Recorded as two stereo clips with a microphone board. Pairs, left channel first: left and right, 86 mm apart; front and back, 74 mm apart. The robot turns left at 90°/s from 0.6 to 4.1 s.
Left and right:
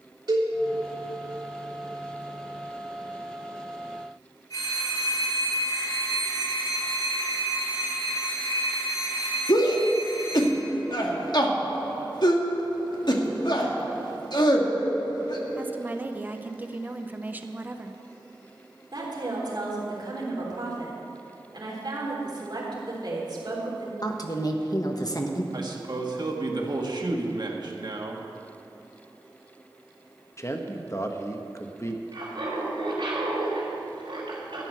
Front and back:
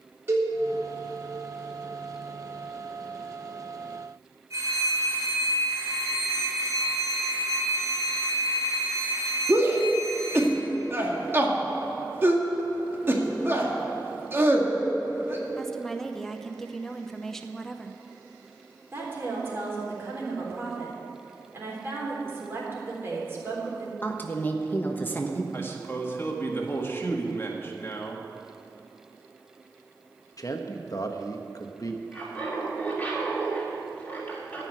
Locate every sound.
0.3 s a cowbell: 125° right, 3.5 m
4.5 s a phone ringing: 135° left, 4 m
9.5 s a shout: 120° left, 1.9 m
15.6 s a woman speaking: 70° right, 0.7 m
18.9 s a woman speaking: 120° right, 3.5 m
24.0 s a woman speaking: 60° left, 1.3 m
25.5 s a man speaking: 60° right, 1.7 m
30.4 s a man speaking: 35° left, 1.1 m
32.1 s laughter: 75° right, 3.5 m